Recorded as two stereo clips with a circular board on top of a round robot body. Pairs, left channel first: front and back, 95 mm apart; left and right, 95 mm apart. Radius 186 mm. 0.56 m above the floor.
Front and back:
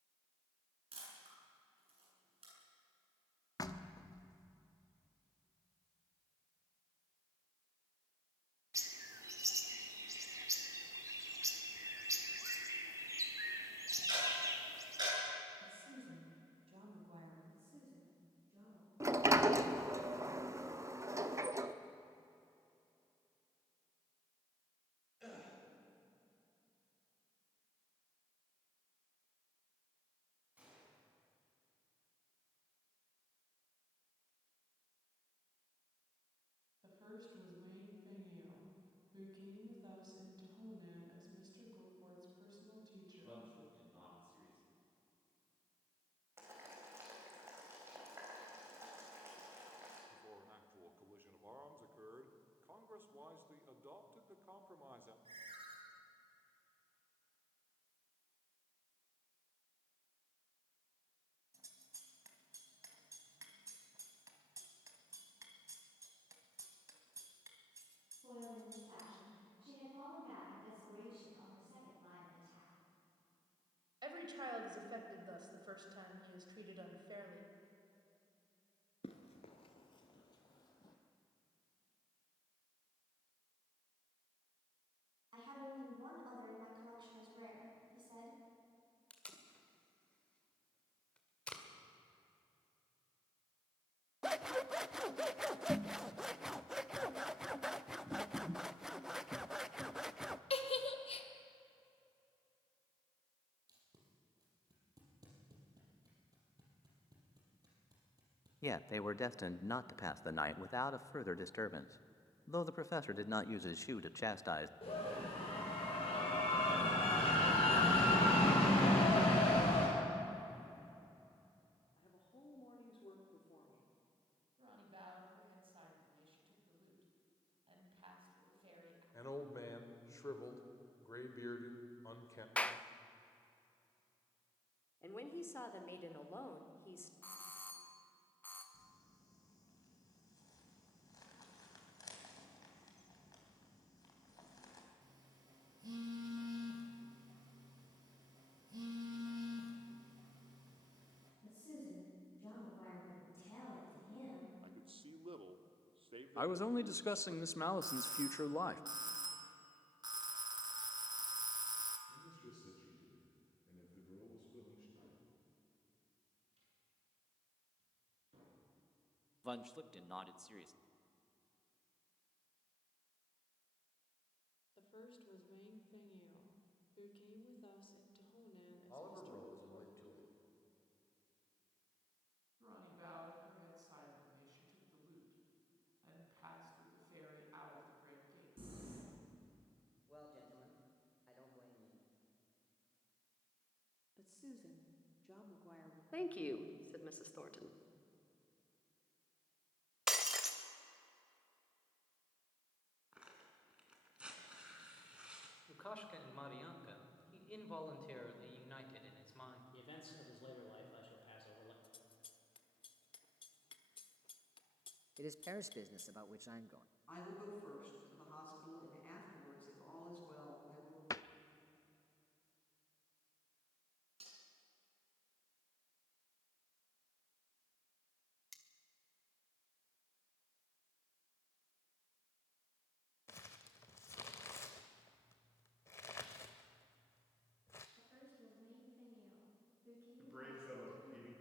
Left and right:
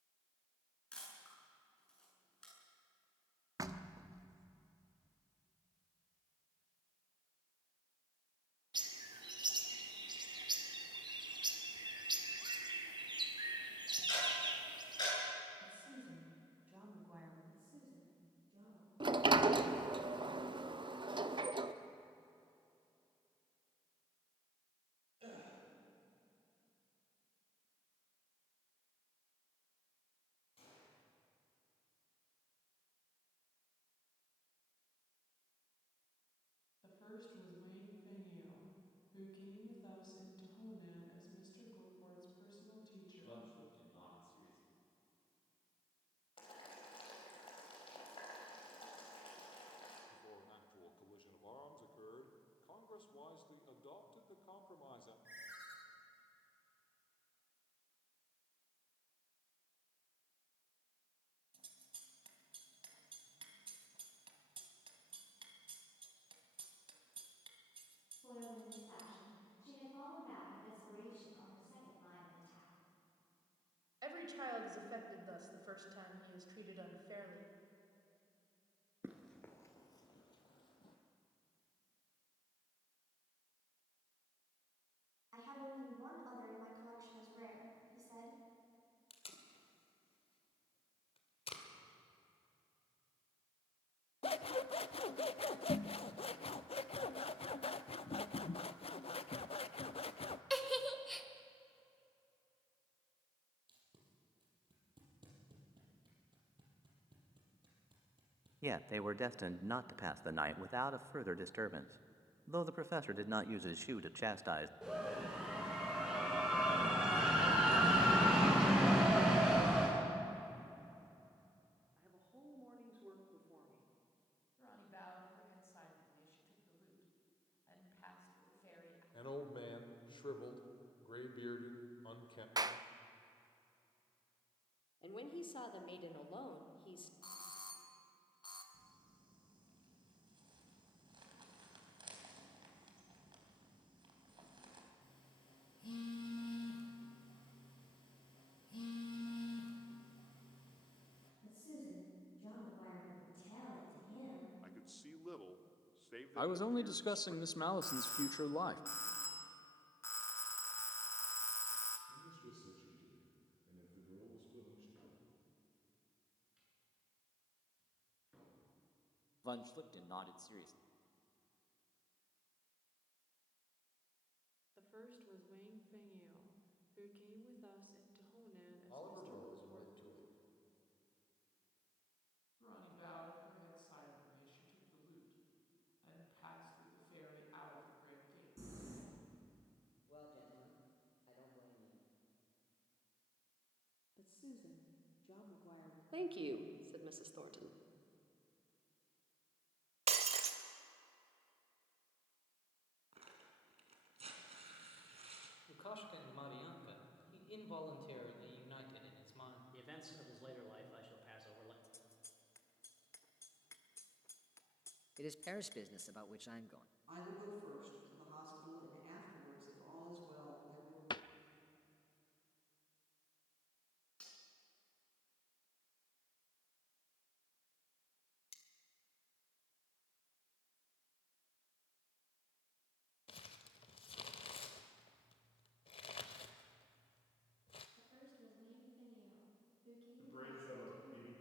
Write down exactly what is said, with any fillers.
The first was Wang Fengyao, who came with us into Honan as Mister Goforth's personal teacher. 그건 좋긴 아, seriously. Before an actual collision of arms occurred, Congress wisely adopted the compromise. Foiled in this fashion, she had fallen back in desperation on her second violent attack. Every child is affected thus the first time he is treated unfairly. I have only one other in my collection as rare, he said. Yet they were destined not to pass the night without a further disturbance, though the professor did not use his shoe to chastise. I have a whole morning's work before me. Ronnie bowed reconcilingly as she took the lute and passed the fairy. An old man, shriveled, gray-bearded, unkempt. And when he saw the maiden alone, he's... See little, save I was only discussing Miss Malison's future life. Mistress said she did, and if the girl was willing, she could. Von Schlichten nodded seriously. The first was Wang Fengyao, who came with us into Honan as Oliver rose and went to him. Ronnie bowed her head silently as she took the lute and passed through the ferry out of the great gate. Well, gentlemen, I don't blame you. But Susan, John McGuire... Thank you, said Missus Thornton. Lukashka and Marianka, he involuntarily united in his mind. The events of his later life I shall pass over. It is Paris business about which I am going. I will go first to the hospital, and afterwards, if all is well, I will... The first was Wang Fengyao, who came... The brave fellow.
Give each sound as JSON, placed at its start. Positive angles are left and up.
{"t": 0.9, "sound": "a camera shutter", "azimuth_deg": 170, "distance_m": 8.5}
{"t": 3.6, "sound": "knocking", "azimuth_deg": -45, "distance_m": 1.4}
{"t": 8.7, "sound": "a bird", "azimuth_deg": -125, "distance_m": 2.0}
{"t": 14.1, "sound": "ticking", "azimuth_deg": 135, "distance_m": 9.5}
{"t": 15.6, "sound": "a woman speaking", "azimuth_deg": -165, "distance_m": 5.5}
{"t": 17.5, "sound": "a woman speaking", "azimuth_deg": -125, "distance_m": 9.0}
{"t": 19.0, "sound": "a sliding door", "azimuth_deg": -120, "distance_m": 1.0}
{"t": 25.2, "sound": "a gasp", "azimuth_deg": -95, "distance_m": 5.0}
{"t": 30.6, "sound": "a gunshot", "azimuth_deg": 105, "distance_m": 7.5}
{"t": 36.8, "sound": "a woman speaking", "azimuth_deg": 135, "distance_m": 5.5}
{"t": 43.2, "sound": "a man speaking", "azimuth_deg": 110, "distance_m": 9.5}
{"t": 46.4, "sound": "boiling", "azimuth_deg": 115, "distance_m": 5.5}
{"t": 50.1, "sound": "a man speaking", "azimuth_deg": 115, "distance_m": 2.0}
{"t": 55.2, "sound": "a ringtone", "azimuth_deg": -160, "distance_m": 4.0}
{"t": 61.5, "sound": "scissors", "azimuth_deg": -120, "distance_m": 2.5}
{"t": 68.2, "sound": "a woman speaking", "azimuth_deg": 150, "distance_m": 8.5}
{"t": 74.0, "sound": "a woman speaking", "azimuth_deg": -140, "distance_m": 3.0}
{"t": 79.0, "sound": "running footsteps", "azimuth_deg": -25, "distance_m": 0.6}
{"t": 85.3, "sound": "a woman speaking", "azimuth_deg": -145, "distance_m": 7.5}
{"t": 89.1, "sound": "tape being pulled", "azimuth_deg": 80, "distance_m": 2.0}
{"t": 94.2, "sound": "scissors", "azimuth_deg": 95, "distance_m": 0.7}
{"t": 100.5, "sound": "a giggle", "azimuth_deg": 0, "distance_m": 1.5}
{"t": 103.7, "sound": "tape being pulled", "azimuth_deg": -130, "distance_m": 5.5}
{"t": 108.6, "sound": "a man speaking", "azimuth_deg": -40, "distance_m": 0.8}
{"t": 114.8, "sound": "a scream", "azimuth_deg": -5, "distance_m": 4.5}
{"t": 122.0, "sound": "a woman speaking", "azimuth_deg": -20, "distance_m": 2.5}
{"t": 124.6, "sound": "a woman speaking", "azimuth_deg": 155, "distance_m": 4.5}
{"t": 129.1, "sound": "a man speaking", "azimuth_deg": 55, "distance_m": 2.0}
{"t": 132.6, "sound": "a clap", "azimuth_deg": -70, "distance_m": 0.9}
{"t": 135.0, "sound": "a woman speaking", "azimuth_deg": 65, "distance_m": 1.9}
{"t": 137.2, "sound": "a doorbell", "azimuth_deg": 65, "distance_m": 2.0}
{"t": 138.7, "sound": "crumpling", "azimuth_deg": -50, "distance_m": 3.0}
{"t": 145.0, "sound": "a phone buzzing", "azimuth_deg": 130, "distance_m": 4.0}
{"t": 151.4, "sound": "a woman speaking", "azimuth_deg": 60, "distance_m": 7.5}
{"t": 154.6, "sound": "a man speaking", "azimuth_deg": 180, "distance_m": 1.5}
{"t": 156.4, "sound": "a man speaking", "azimuth_deg": 55, "distance_m": 0.9}
{"t": 157.8, "sound": "a doorbell", "azimuth_deg": 150, "distance_m": 2.0}
{"t": 162.1, "sound": "a man speaking", "azimuth_deg": -60, "distance_m": 8.5}
{"t": 164.9, "sound": "a cupboard door", "azimuth_deg": -170, "distance_m": 7.5}
{"t": 169.4, "sound": "a man speaking", "azimuth_deg": 95, "distance_m": 1.3}
{"t": 174.8, "sound": "a woman speaking", "azimuth_deg": -15, "distance_m": 3.0}
{"t": 178.9, "sound": "a man speaking", "azimuth_deg": 60, "distance_m": 4.0}
{"t": 182.6, "sound": "a woman speaking", "azimuth_deg": 130, "distance_m": 5.5}
{"t": 188.6, "sound": "crumpling", "azimuth_deg": -145, "distance_m": 5.5}
{"t": 190.1, "sound": "a man speaking", "azimuth_deg": 85, "distance_m": 3.0}
{"t": 194.2, "sound": "a woman speaking", "azimuth_deg": 90, "distance_m": 2.0}
{"t": 196.1, "sound": "a woman speaking", "azimuth_deg": -75, "distance_m": 1.9}
{"t": 200.1, "sound": "breaking glass", "azimuth_deg": -95, "distance_m": 0.6}
{"t": 203.1, "sound": "tearing paper", "azimuth_deg": -100, "distance_m": 3.0}
{"t": 205.7, "sound": "a man speaking", "azimuth_deg": 80, "distance_m": 3.0}
{"t": 209.7, "sound": "a man speaking", "azimuth_deg": -5, "distance_m": 2.5}
{"t": 211.8, "sound": "scissors", "azimuth_deg": 30, "distance_m": 1.2}
{"t": 215.2, "sound": "a man speaking", "azimuth_deg": 175, "distance_m": 0.7}
{"t": 217.1, "sound": "a woman speaking", "azimuth_deg": -75, "distance_m": 7.5}
{"t": 221.1, "sound": "a cupboard door", "azimuth_deg": 55, "distance_m": 0.5}
{"t": 224.2, "sound": "cutlery clinking", "azimuth_deg": 170, "distance_m": 4.5}
{"t": 228.5, "sound": "cutlery clinking", "azimuth_deg": 90, "distance_m": 1.8}
{"t": 233.3, "sound": "crumpling", "azimuth_deg": 65, "distance_m": 0.6}
{"t": 238.0, "sound": "a woman speaking", "azimuth_deg": -115, "distance_m": 9.5}
{"t": 240.2, "sound": "a man speaking", "azimuth_deg": 100, "distance_m": 9.5}